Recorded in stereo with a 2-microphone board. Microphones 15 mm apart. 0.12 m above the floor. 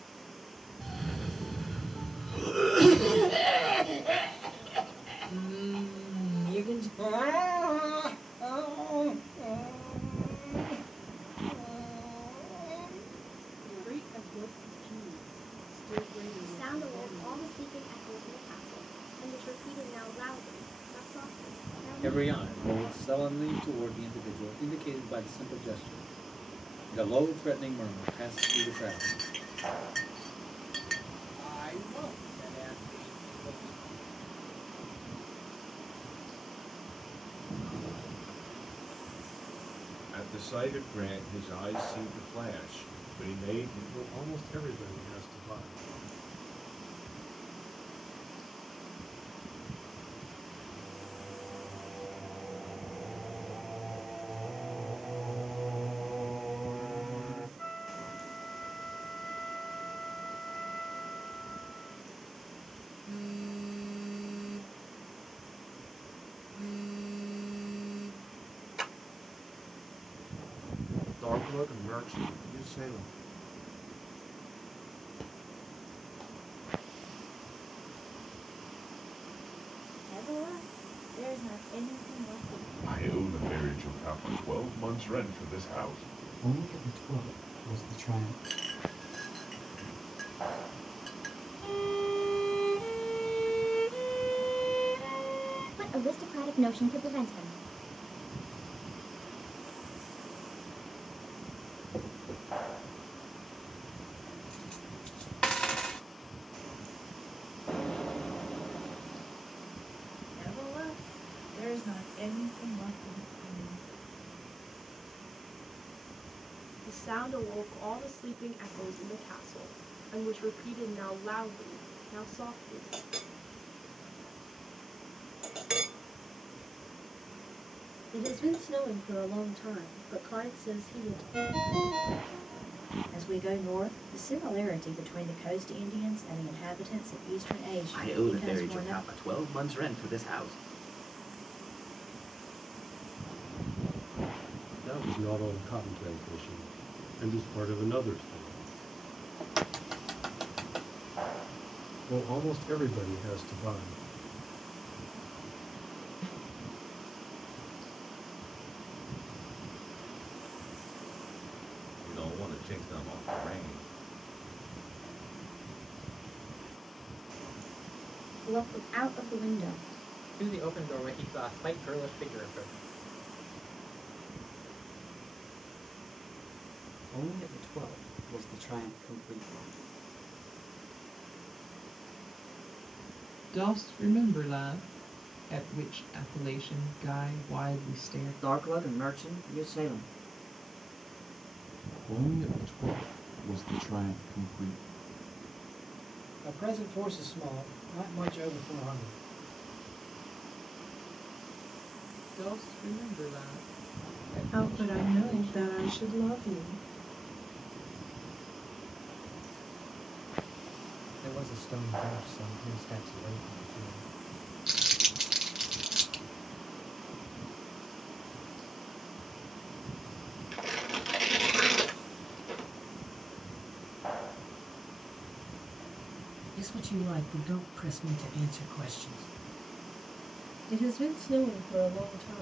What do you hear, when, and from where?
0.8 s a cough: 5° right (ahead or behind), 1.8 m
7.0 s crying: 55° left (ahead or behind), 0.7 m
13.6 s a woman speaking: centre (ahead or behind), 1.8 m
16.4 s a woman speaking: 35° left (ahead or behind), 1.8 m
22.0 s a man speaking: 45° left (ahead or behind), 1.7 m
28.4 s a clink: 25° left (ahead or behind), 0.8 m
31.4 s a woman speaking: 5° left (ahead or behind), 2 m
37.5 s a drawer: 10° right (ahead or behind), 2 m
40.1 s a man speaking: 5° right (ahead or behind), 1.5 m
43.9 s a man speaking: 5° right (ahead or behind), 1.3 m
50.7 s singing: 10° right (ahead or behind), 2.5 m
57.6 s a flute: 45° left (ahead or behind), 1.5 m
63.1 s a phone buzzing: 25° right (ahead or behind), 1.6 m
68.8 s a clap: 30° right (ahead or behind), 1.9 m
71.2 s a man speaking: 20° left (ahead or behind), 1.0 m
75.2 s an explosion: 20° left (ahead or behind), 0.6 m
80.1 s a woman speaking: 10° right (ahead or behind), 2 m
82.8 s a man speaking: 45° left (ahead or behind), 1.9 m
86.4 s a man speaking: 10° right (ahead or behind), 2.5 m
88.4 s a clink: 5° left (ahead or behind), 0.7 m
91.6 s a violin: 80° left, 0.7 m
95.8 s a woman speaking: 5° left (ahead or behind), 1.5 m
101.9 s a dropped coin: 70° left (ahead or behind), 1.7 m
107.7 s an explosion: 65° left (ahead or behind), 0.7 m
110.4 s a woman speaking: 15° left (ahead or behind), 2 m
116.9 s a woman speaking: 30° left (ahead or behind), 1.2 m
122.9 s a clink: 35° right (ahead or behind), 1.3 m
128.1 s a woman speaking: 20° right (ahead or behind), 1.4 m
131.3 s a ringtone: 45° right (ahead or behind), 1.4 m
133.1 s a woman speaking: 35° left (ahead or behind), 1.5 m
137.9 s a man speaking: 25° left (ahead or behind), 1.3 m
144.8 s a man speaking: 15° left (ahead or behind), 1.2 m
149.4 s a crack: 20° right (ahead or behind), 0.8 m
152.1 s a man speaking: 25° left (ahead or behind), 1.5 m
156.2 s a snare drum: 60° left (ahead or behind), 0.7 m
162.0 s a man speaking: 25° left (ahead or behind), 1.9 m
168.5 s a woman speaking: 30° left (ahead or behind), 1.5 m
170.4 s a man speaking: 30° left (ahead or behind), 1.8 m
177.1 s a man speaking: 25° right (ahead or behind), 1.2 m
183.5 s a woman speaking: 50° left (ahead or behind), 2.5 m
188.4 s a man speaking: 5° left (ahead or behind), 1.7 m
192.1 s a man speaking: 20° right (ahead or behind), 1.3 m
196.4 s a man speaking: 30° right (ahead or behind), 2 m
202.4 s a woman speaking: 15° left (ahead or behind), 1.2 m
204.5 s a woman speaking: 35° left (ahead or behind), 1.8 m
211.2 s a man speaking: 5° right (ahead or behind), 2.5 m
214.7 s crumpling: 25° right (ahead or behind), 1.6 m
220.5 s tearing paper: 5° left (ahead or behind), 1.1 m
226.6 s a man speaking: 20° right (ahead or behind), 1.7 m
230.7 s a woman speaking: 55° left (ahead or behind), 2.5 m